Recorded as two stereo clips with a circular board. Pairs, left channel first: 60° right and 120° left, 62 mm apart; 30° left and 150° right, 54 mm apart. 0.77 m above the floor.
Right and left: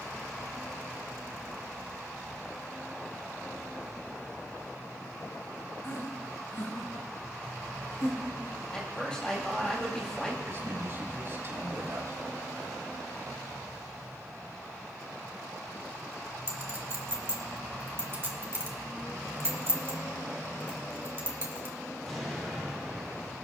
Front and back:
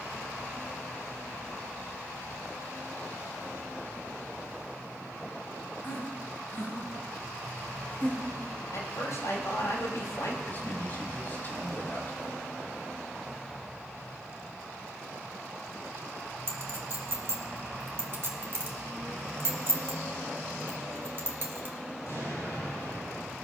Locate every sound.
5.8 s laughter: 15° right, 6 m; by 8.5 s 25° right, 9 m
8.7 s a man speaking: 15° left, 4.5 m
10.5 s a man speaking: 80° left, 5 m
16.5 s a clink: 170° left, 2.5 m
22.1 s an explosion: 25° left, 6.5 m